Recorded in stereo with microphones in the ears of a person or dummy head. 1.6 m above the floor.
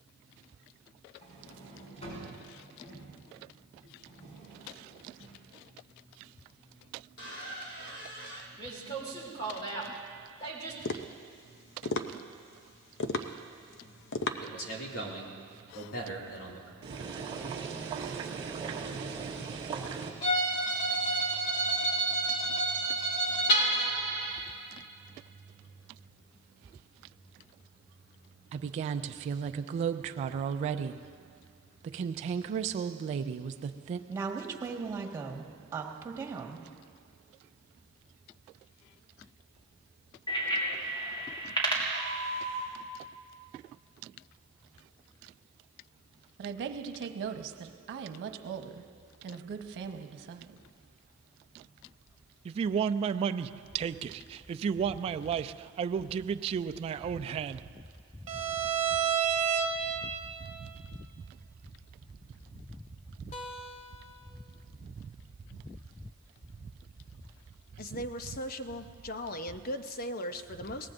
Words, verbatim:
Miss Tosu called out. They've just... It's heavy going, though better than on the I began to feel like a globetrotter already. The cantankerous old lady was the thin... Now which way will I go? Up or down? But I beg you to take notice that I am much older and of good family beside. If you want my money, take it. If you want my life, I will give it to you with my own hand. As they were sociable, jolly, and good sailors for the most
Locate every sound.
1.2 s a sliding door: 35° left (ahead or behind), 5 m
7.2 s a squeak: 55° left (ahead or behind), 1.4 m
8.6 s a woman speaking: 25° left (ahead or behind), 3.5 m
10.8 s tapping: 60° left (ahead or behind), 0.6 m
14.4 s a man speaking: 80° left, 2.5 m
16.8 s boiling: 25° right (ahead or behind), 1.4 m
20.2 s a violin: 20° left (ahead or behind), 0.8 m
23.5 s a car horn: 60° left (ahead or behind), 2.5 m
28.5 s a woman speaking: 40° right (ahead or behind), 0.6 m
34.1 s a woman speaking: 20° right (ahead or behind), 1.7 m
40.3 s a bicycle bell: 25° left (ahead or behind), 2.5 m
41.9 s a flute: 85° left, 7.5 m
46.4 s a woman speaking: 65° right (ahead or behind), 1.1 m
52.5 s a man speaking: 35° right (ahead or behind), 0.5 m
58.3 s a violin: 35° right (ahead or behind), 0.8 m
63.3 s a guitar: 40° left (ahead or behind), 1.2 m
67.8 s a woman speaking: 45° left (ahead or behind), 0.7 m